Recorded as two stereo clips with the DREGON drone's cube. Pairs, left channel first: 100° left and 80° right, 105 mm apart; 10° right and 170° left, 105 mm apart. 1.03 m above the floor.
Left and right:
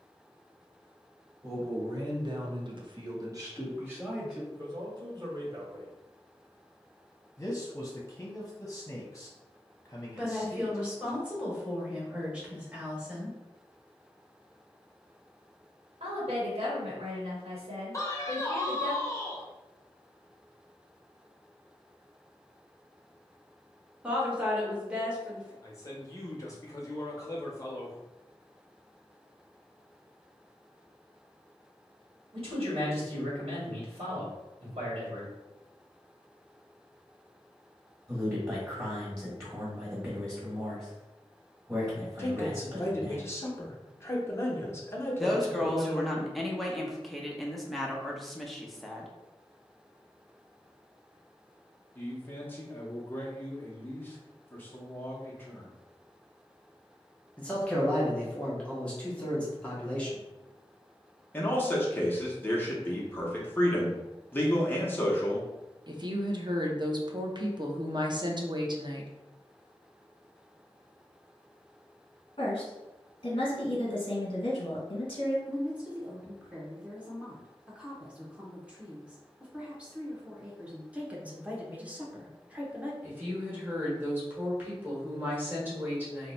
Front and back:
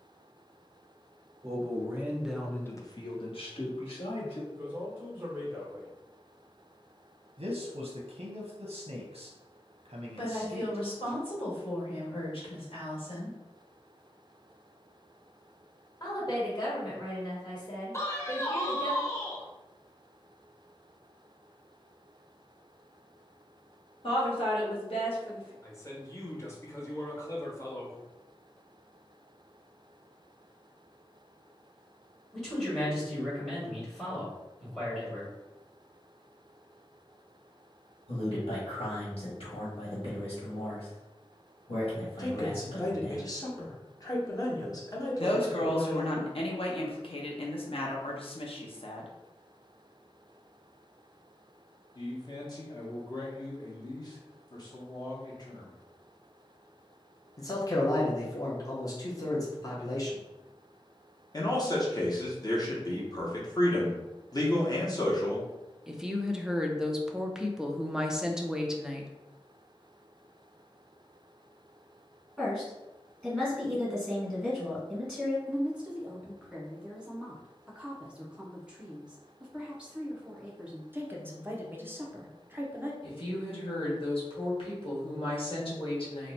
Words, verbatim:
Bobo ran down into the field and stood beside him. Because all tombs are made that way. This was the king of the snakes coming in. But I feel responsible for him, urged Miss Allison. I'll obey the government right enough, I said. But if you're the government... Father thought it was best for the... I said you just because you are a clever fellow. Which would your majesty recommend me to follow? Inquired Edward. Polluted by crimes and torn by the bitterest remorse. Where can I find rest? Invited me to supper, tripe and onions, and I... Those girls who were not in any way implicated in this matter are dismissed, she said. Do you fancy I will grant you a lease for so long a term? In South Carolina, they formed almost two-thirds of the population. In all such cases, there should be perfect freedom, legal and social. If you had heard those poor people whom I sent away tonight. First, it must be either the same individual, immaterial. In the midst of the open prairie, there is a mound, a coppice or clump of trees, of perhaps three or four acres, and Jenkins invited me to supper, tripe and onions. If you had heard those poor people whom I sent away tonight.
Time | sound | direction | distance
1.4 | a man speaking | 135° right | 1.2 m
4.5 | a man speaking | 120° right | 1.3 m
7.4 | a man speaking | 170° left | 0.6 m
10.2 | a woman speaking | straight ahead | 1.4 m
16.0 | a woman speaking | 65° right | 1.2 m
17.9 | a man speaking | 45° left | 0.5 m
24.0 | a woman speaking | straight ahead | 1.2 m
25.6 | a man speaking | 45° left | 1.0 m
32.3 | a man speaking | 95° right | 1.6 m
38.1 | a man speaking | 5° right | 1.5 m
42.2 | a woman speaking | 35° left | 0.9 m
45.2 | a woman speaking | 10° left | 0.7 m
52.0 | a man speaking | 30° left | 0.8 m
57.4 | a man speaking | 25° left | 0.7 m
61.3 | a man speaking | 30° left | 0.8 m
65.9 | a woman speaking | 105° right | 0.5 m
72.4 | a woman speaking | 75° left | 1.2 m
75.5 | a woman speaking | 130° right | 0.7 m
80.9 | a woman speaking | 140° right | 0.6 m
83.0 | a woman speaking | 10° right | 1.4 m